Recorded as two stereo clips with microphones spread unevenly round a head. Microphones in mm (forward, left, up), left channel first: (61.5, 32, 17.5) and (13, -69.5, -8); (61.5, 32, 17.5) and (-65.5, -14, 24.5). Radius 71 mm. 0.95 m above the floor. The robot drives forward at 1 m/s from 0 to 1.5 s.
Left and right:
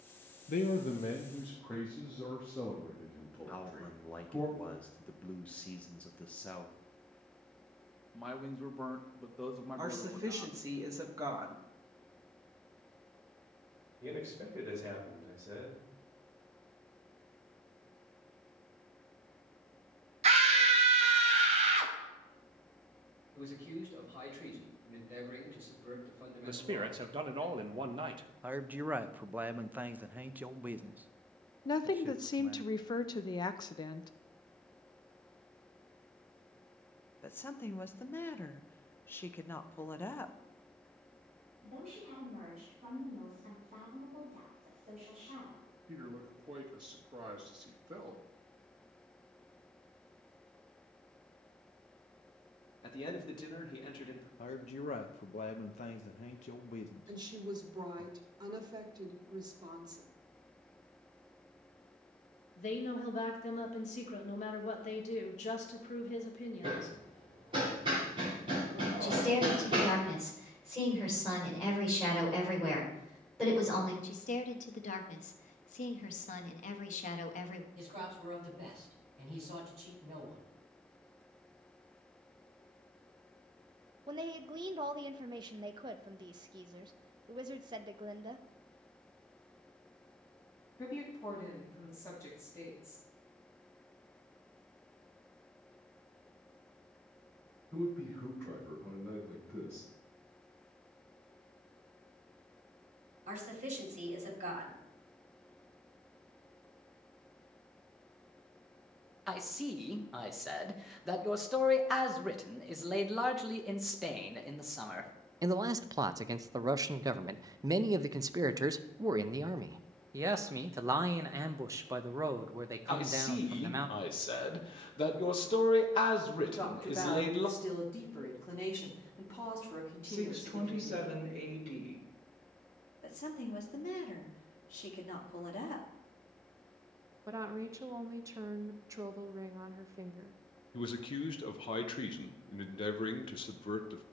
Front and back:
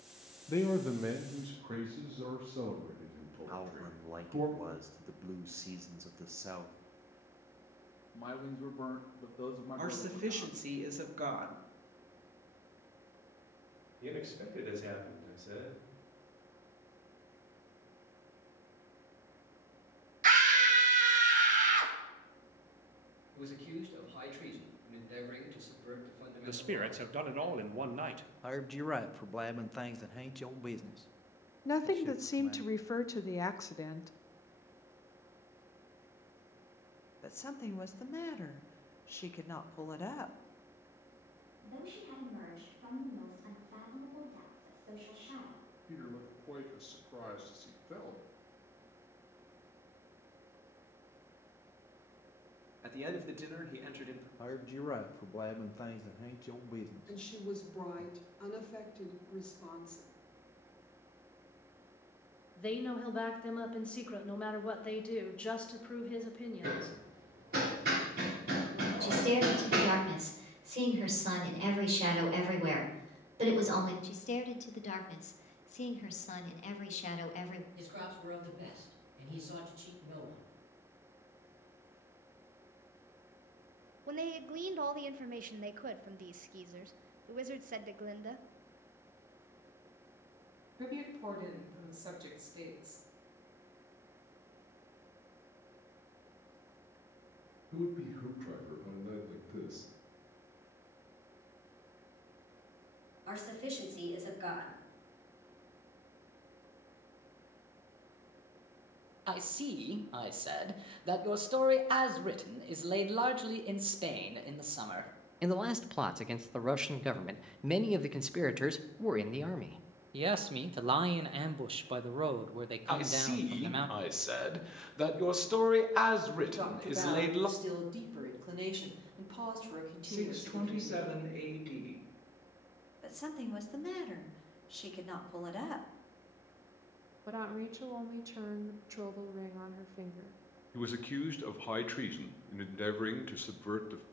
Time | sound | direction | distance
0.5 | a man speaking | 80° left | 0.6 m
3.5 | a man speaking | 165° left | 0.7 m
8.1 | a man speaking | 35° right | 0.8 m
9.8 | a woman speaking | 165° right | 1.2 m
14.0 | a man speaking | 170° left | 3.5 m
20.2 | a scream | 135° right | 1.3 m
23.3 | a man speaking | 165° left | 3.5 m
26.4 | a man speaking | 140° right | 0.8 m
28.4 | a man speaking | 65° right | 0.5 m
31.6 | a woman speaking | 35° left | 0.5 m
37.2 | a woman speaking | 10° right | 0.6 m
41.6 | a woman speaking | 165° right | 4 m
45.9 | a man speaking | 70° right | 1.3 m
52.8 | a man speaking | 130° left | 1.5 m
54.4 | a man speaking | 75° left | 0.5 m
57.1 | a woman speaking | 65° right | 1.8 m
62.6 | a woman speaking | 100° left | 1.4 m
66.6 | hammering | 170° right | 2.5 m
69.0 | a woman speaking | 155° left | 4.5 m
74.0 | a woman speaking | 50° left | 1.2 m
77.8 | a man speaking | 160° right | 5.5 m
84.1 | a woman speaking | 155° right | 0.5 m
90.8 | a woman speaking | 140° left | 2.0 m
97.7 | a man speaking | 165° left | 6 m
103.3 | a woman speaking | 115° right | 3 m
109.3 | a man speaking | 175° left | 0.9 m
115.4 | a man speaking | 75° right | 0.5 m
120.1 | a man speaking | 135° right | 0.5 m
122.9 | a man speaking | 115° left | 1.1 m
126.5 | a woman speaking | 145° left | 1.9 m
130.1 | a woman speaking | 160° right | 4 m
133.0 | a woman speaking | 110° left | 1.6 m
137.3 | a woman speaking | 100° right | 0.6 m
140.7 | a man speaking | 75° left | 0.8 m